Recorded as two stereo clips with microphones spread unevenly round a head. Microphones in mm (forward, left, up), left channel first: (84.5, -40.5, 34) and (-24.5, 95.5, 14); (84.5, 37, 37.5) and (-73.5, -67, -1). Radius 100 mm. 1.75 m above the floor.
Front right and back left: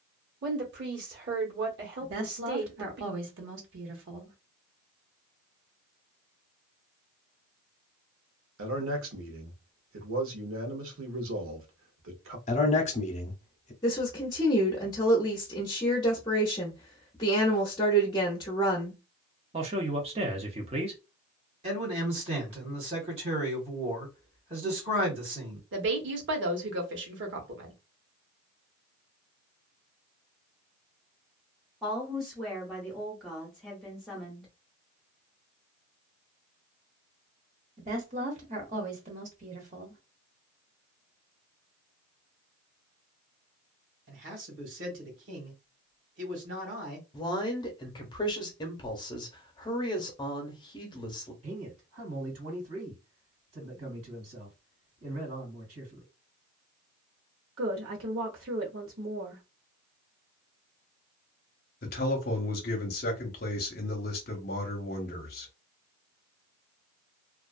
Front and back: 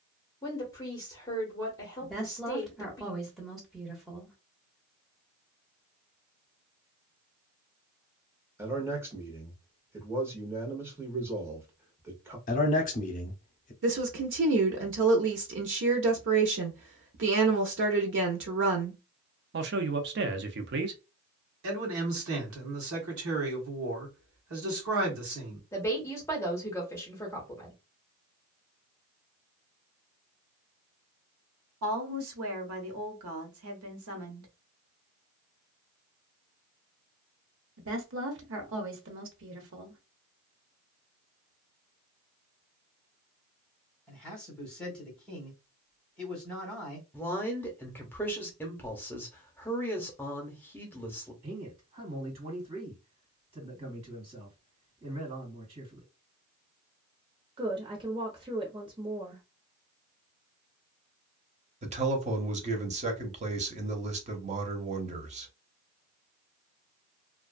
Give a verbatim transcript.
When the priest heard what a helpless Best loved state the are pe- always the most beautiful. At our next meeting, it was unanimously resolved that co- At our next meeting, This was continued until at least in sheer desperation the animal started again to run. I'll show you upstairs, if you please. Edwin M. Stanton, the Secretary of War, has described the scene. The bait used by those who go fishing for compliment. All who swear by the old gods have been summoned. The best loved are always the most beautiful. And Hassebu said to the king, "It was not I." Blind and capricious impulses hurry us on heedlessly. Dang it, I'm only twenty-three, said Montgomery to himself, and read on more cheerfully. Good, I can walk through it once more. The telephone was given second place in the list of modern wonders.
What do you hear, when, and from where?
0.4 s a woman speaking: 105° left, 1.1 m
2.0 s a woman speaking: 125° left, 1.1 m
8.6 s a man speaking: 135° left, 0.8 m
12.5 s a man speaking: 5° right, 0.7 m
13.8 s a woman speaking: 120° right, 0.6 m
19.5 s a man speaking: 175° right, 0.5 m
21.6 s a man speaking: 170° right, 1.3 m
25.7 s a woman speaking: 110° left, 1.0 m
31.8 s a woman speaking: 135° right, 0.9 m
37.8 s a woman speaking: 175° right, 1.0 m
44.1 s a man speaking: 115° left, 1.4 m
47.1 s a man speaking: 20° right, 0.8 m
51.4 s a man speaking: 150° left, 1.8 m
57.6 s a woman speaking: 145° left, 1.0 m
61.8 s a man speaking: 85° right, 0.7 m